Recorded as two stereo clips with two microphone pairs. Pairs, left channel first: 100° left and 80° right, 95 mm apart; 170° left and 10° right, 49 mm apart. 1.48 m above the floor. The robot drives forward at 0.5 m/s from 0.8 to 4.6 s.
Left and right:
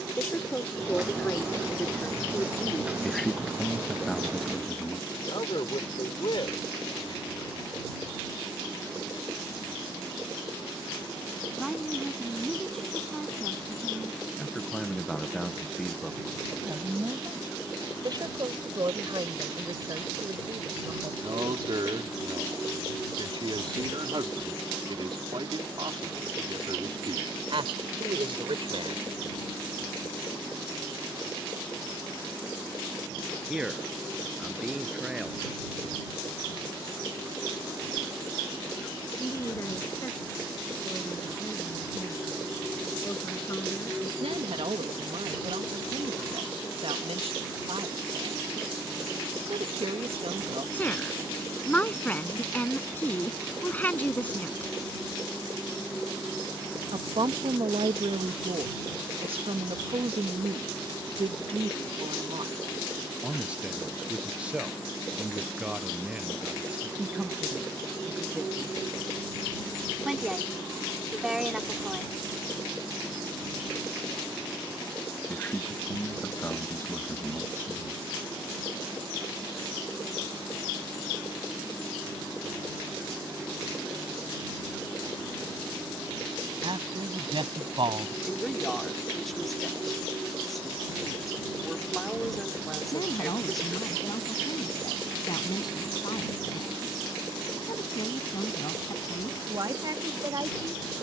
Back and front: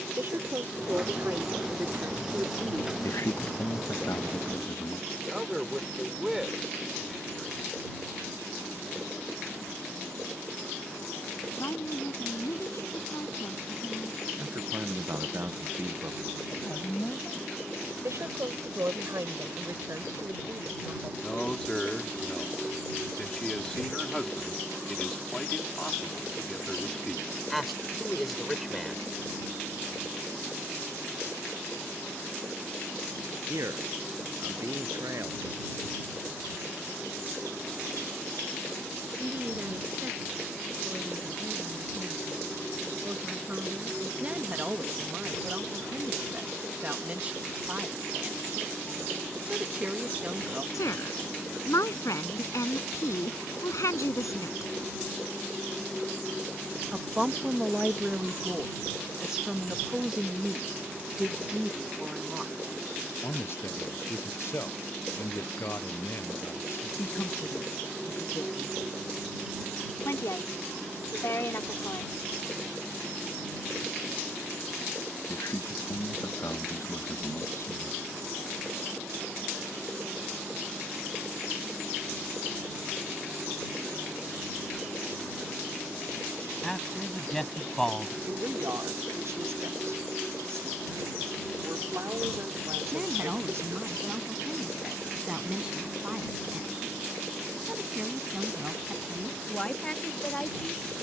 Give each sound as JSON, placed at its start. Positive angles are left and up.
{"t": 0.2, "sound": "a woman speaking", "azimuth_deg": 30}
{"t": 3.0, "sound": "a man speaking", "azimuth_deg": -175}
{"t": 5.1, "sound": "a man speaking", "azimuth_deg": 70}
{"t": 11.6, "sound": "a woman speaking", "azimuth_deg": -170}
{"t": 14.4, "sound": "a man speaking", "azimuth_deg": 15}
{"t": 16.5, "sound": "a woman speaking", "azimuth_deg": -140}
{"t": 18.0, "sound": "a woman speaking", "azimuth_deg": -35}
{"t": 21.2, "sound": "a man speaking", "azimuth_deg": -115}
{"t": 27.5, "sound": "a man speaking", "azimuth_deg": -100}
{"t": 33.5, "sound": "a man speaking", "azimuth_deg": 5}
{"t": 39.2, "sound": "a woman speaking", "azimuth_deg": 40}
{"t": 44.2, "sound": "a woman speaking", "azimuth_deg": -70}
{"t": 50.7, "sound": "a woman speaking", "azimuth_deg": 175}
{"t": 56.9, "sound": "a woman speaking", "azimuth_deg": -90}
{"t": 63.2, "sound": "a man speaking", "azimuth_deg": -155}
{"t": 67.0, "sound": "a woman speaking", "azimuth_deg": -155}
{"t": 70.0, "sound": "a woman speaking", "azimuth_deg": -165}
{"t": 75.3, "sound": "a man speaking", "azimuth_deg": 170}
{"t": 86.6, "sound": "a man speaking", "azimuth_deg": -110}
{"t": 88.2, "sound": "a woman speaking", "azimuth_deg": 15}
{"t": 92.9, "sound": "a woman speaking", "azimuth_deg": 60}
{"t": 99.5, "sound": "a woman speaking", "azimuth_deg": -120}